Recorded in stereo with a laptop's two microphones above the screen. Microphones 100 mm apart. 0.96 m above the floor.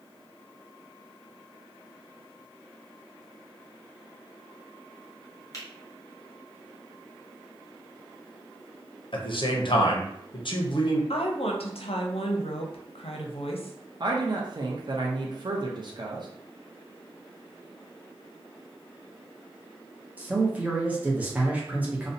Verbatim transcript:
At the same time, the two bleeding... I want to tie one rope, cried a voice. I do not think that I need further discuss. So furious did the Spanish prince become...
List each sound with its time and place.
5.5 s a finger snap: 35° left (ahead or behind), 0.7 m
9.1 s a man speaking: 55° left (ahead or behind), 0.6 m
11.1 s a woman speaking: 75° left (ahead or behind), 0.5 m
14.0 s a man speaking: 50° right (ahead or behind), 0.6 m
20.2 s a man speaking: 15° right (ahead or behind), 0.6 m